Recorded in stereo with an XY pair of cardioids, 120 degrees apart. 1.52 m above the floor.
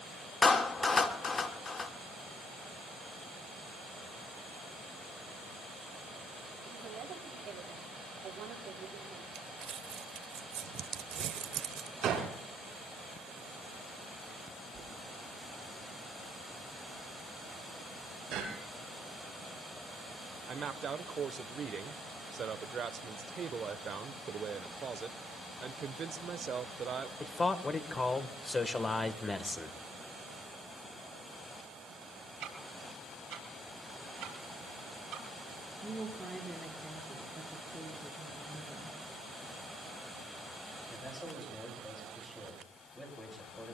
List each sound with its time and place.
0.4 s a clap: 35° left, 1.7 m
6.7 s a woman speaking: 50° right, 9.5 m
9.3 s crumpling: 55° right, 0.9 m
12.0 s a gunshot: 50° right, 4.5 m
14.7 s knocking: 55° right, 8 m
20.5 s a man speaking: 45° right, 1.0 m
27.2 s a man speaking: 25° left, 1.3 m
32.4 s ticking: 55° right, 5.5 m
35.8 s a woman speaking: 10° right, 4.5 m
40.9 s a man speaking: 10° left, 8 m